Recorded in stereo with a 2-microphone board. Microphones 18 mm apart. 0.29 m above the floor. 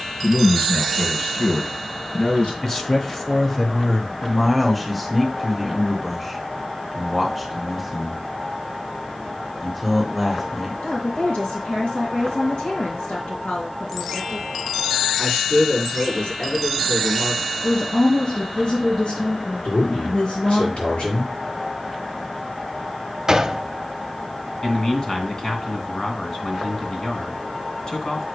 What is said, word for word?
The moon was now quite obscured, and I was I stretched forth and her for miles she sneaked through the underbrush and watched and listened until at last night. Oh, but they're just a parasite race on the Terrans, Doctor Pollard quickly objected. I stood until it was evident the remark. There's almost a physical discomfort. Three, said Tarzan. In the meantime, the captain of the robbers went into the yard, took off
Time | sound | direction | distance
0.2 | a man speaking | 60° left (ahead or behind) | 5 m
2.6 | a man speaking | 20° left (ahead or behind) | 1.1 m
4.2 | a man speaking | 5° left (ahead or behind) | 1.3 m
10.8 | a woman speaking | 70° left (ahead or behind) | 2.5 m
15.2 | a man speaking | 65° left (ahead or behind) | 3 m
17.6 | a woman speaking | 60° left (ahead or behind) | 4.5 m
19.6 | a man speaking | 70° left (ahead or behind) | 5.5 m
23.3 | a gunshot | 30° right (ahead or behind) | 0.5 m
24.6 | a man speaking | 40° left (ahead or behind) | 2.5 m